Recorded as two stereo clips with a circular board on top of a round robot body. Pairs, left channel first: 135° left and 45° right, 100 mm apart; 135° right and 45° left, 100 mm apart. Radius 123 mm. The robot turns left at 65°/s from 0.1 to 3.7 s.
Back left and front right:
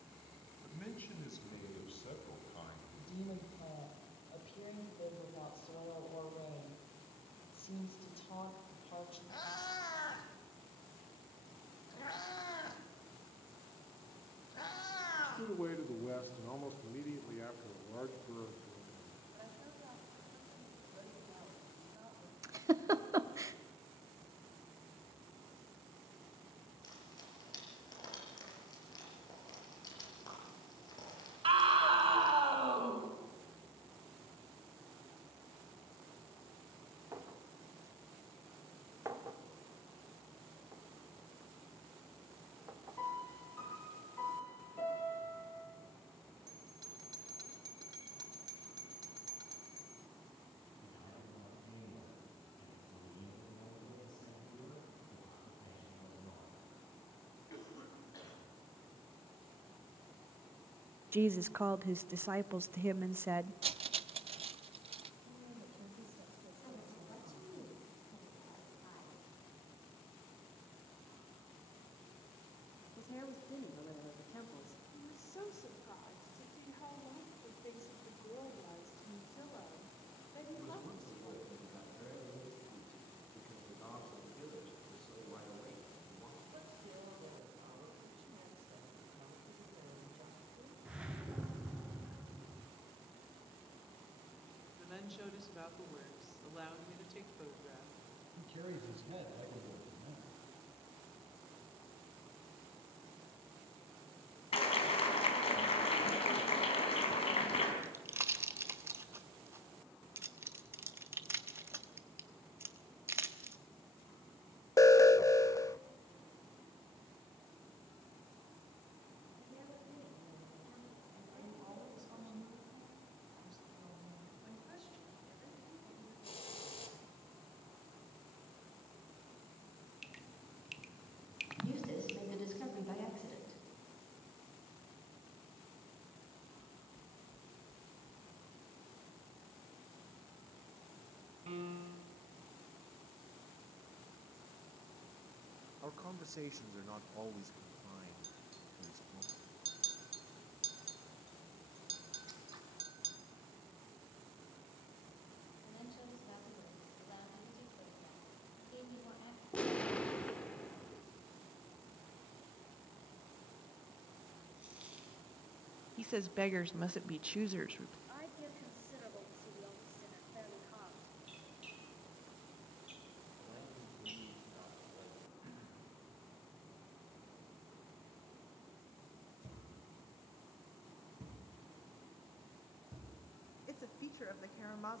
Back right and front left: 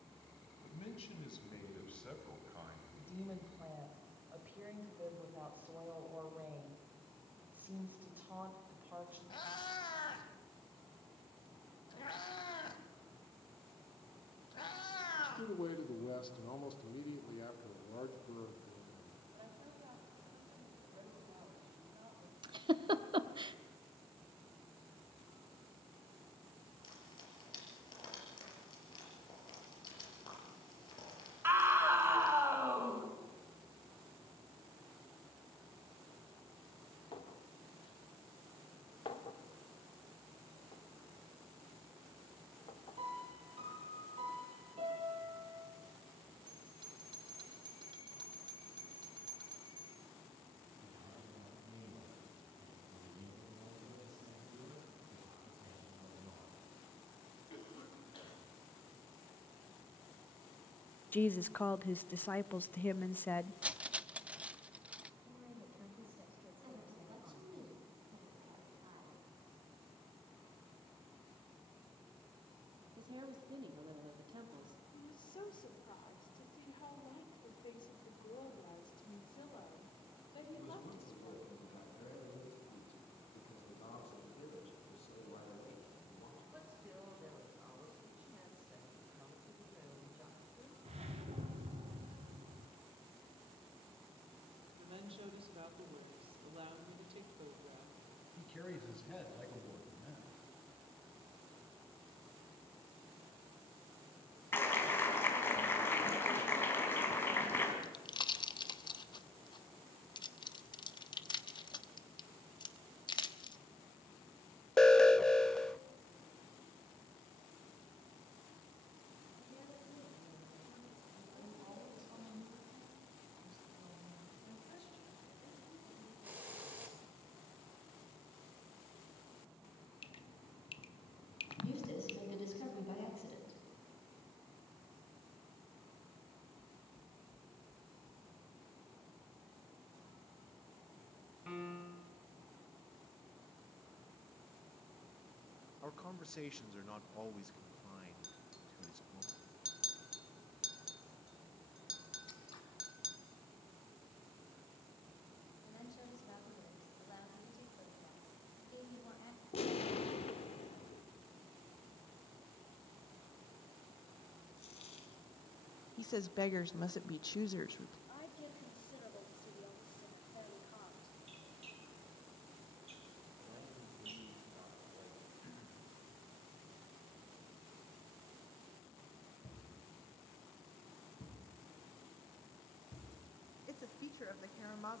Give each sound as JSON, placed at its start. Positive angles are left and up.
{"t": 0.6, "sound": "a man speaking", "azimuth_deg": -125, "distance_m": 3.5}
{"t": 2.9, "sound": "a woman speaking", "azimuth_deg": 170, "distance_m": 3.5}
{"t": 9.3, "sound": "a cat meowing", "azimuth_deg": -175, "distance_m": 1.7}
{"t": 15.2, "sound": "a man speaking", "azimuth_deg": -155, "distance_m": 2.0}
{"t": 19.3, "sound": "a woman speaking", "azimuth_deg": 10, "distance_m": 5.0}
{"t": 22.4, "sound": "a giggle", "azimuth_deg": 10, "distance_m": 1.0}
{"t": 26.8, "sound": "frying", "azimuth_deg": -175, "distance_m": 6.5}
{"t": 31.4, "sound": "a scream", "azimuth_deg": -20, "distance_m": 4.5}
{"t": 37.1, "sound": "a clink", "azimuth_deg": -105, "distance_m": 1.5}
{"t": 43.0, "sound": "a piano", "azimuth_deg": 65, "distance_m": 5.0}
{"t": 46.5, "sound": "a bell", "azimuth_deg": 5, "distance_m": 4.5}
{"t": 50.8, "sound": "a man speaking", "azimuth_deg": 95, "distance_m": 7.0}
{"t": 57.5, "sound": "a cough", "azimuth_deg": -175, "distance_m": 7.0}
{"t": 61.1, "sound": "a woman speaking", "azimuth_deg": -85, "distance_m": 0.7}
{"t": 63.6, "sound": "cutlery clinking", "azimuth_deg": -30, "distance_m": 0.6}
{"t": 65.2, "sound": "a woman speaking", "azimuth_deg": -35, "distance_m": 4.0}
{"t": 66.6, "sound": "a woman speaking", "azimuth_deg": 85, "distance_m": 6.5}
{"t": 73.0, "sound": "a woman speaking", "azimuth_deg": 80, "distance_m": 1.8}
{"t": 74.9, "sound": "a woman speaking", "azimuth_deg": -165, "distance_m": 3.0}
{"t": 80.5, "sound": "a man speaking", "azimuth_deg": -140, "distance_m": 6.5}
{"t": 86.5, "sound": "a woman speaking", "azimuth_deg": -35, "distance_m": 4.0}
{"t": 90.8, "sound": "a whoosh", "azimuth_deg": 35, "distance_m": 2.0}
{"t": 94.8, "sound": "a woman speaking", "azimuth_deg": 45, "distance_m": 2.5}
{"t": 98.4, "sound": "a man speaking", "azimuth_deg": -50, "distance_m": 5.0}
{"t": 104.5, "sound": "a clap", "azimuth_deg": 155, "distance_m": 4.0}
{"t": 107.8, "sound": "a pop", "azimuth_deg": -105, "distance_m": 1.4}
{"t": 114.8, "sound": "an alarm", "azimuth_deg": 145, "distance_m": 0.5}
{"t": 119.4, "sound": "a woman speaking", "azimuth_deg": -115, "distance_m": 6.5}
{"t": 121.3, "sound": "a woman speaking", "azimuth_deg": 5, "distance_m": 5.0}
{"t": 124.4, "sound": "a woman speaking", "azimuth_deg": -130, "distance_m": 6.5}
{"t": 126.2, "sound": "a hiss", "azimuth_deg": 120, "distance_m": 3.5}
{"t": 130.0, "sound": "dripping", "azimuth_deg": -130, "distance_m": 1.1}
{"t": 131.6, "sound": "a woman speaking", "azimuth_deg": -145, "distance_m": 6.0}
{"t": 136.6, "sound": "footsteps", "azimuth_deg": -120, "distance_m": 2.5}
{"t": 141.5, "sound": "a piano", "azimuth_deg": -35, "distance_m": 3.0}
{"t": 145.8, "sound": "a man speaking", "azimuth_deg": -55, "distance_m": 1.1}
{"t": 148.2, "sound": "a clink", "azimuth_deg": -35, "distance_m": 1.8}
{"t": 152.3, "sound": "scissors", "azimuth_deg": -95, "distance_m": 2.0}
{"t": 155.6, "sound": "a woman speaking", "azimuth_deg": 175, "distance_m": 4.5}
{"t": 159.5, "sound": "an explosion", "azimuth_deg": -145, "distance_m": 1.2}
{"t": 164.6, "sound": "a dropped coin", "azimuth_deg": -120, "distance_m": 2.5}
{"t": 166.0, "sound": "a woman speaking", "azimuth_deg": -120, "distance_m": 0.6}
{"t": 168.1, "sound": "a woman speaking", "azimuth_deg": -110, "distance_m": 2.0}
{"t": 171.3, "sound": "a squeak", "azimuth_deg": 35, "distance_m": 3.5}
{"t": 173.4, "sound": "a man speaking", "azimuth_deg": 5, "distance_m": 4.0}
{"t": 175.4, "sound": "throat clearing", "azimuth_deg": -90, "distance_m": 5.0}
{"t": 179.4, "sound": "a thud", "azimuth_deg": -110, "distance_m": 8.0}
{"t": 183.7, "sound": "a woman speaking", "azimuth_deg": -175, "distance_m": 1.5}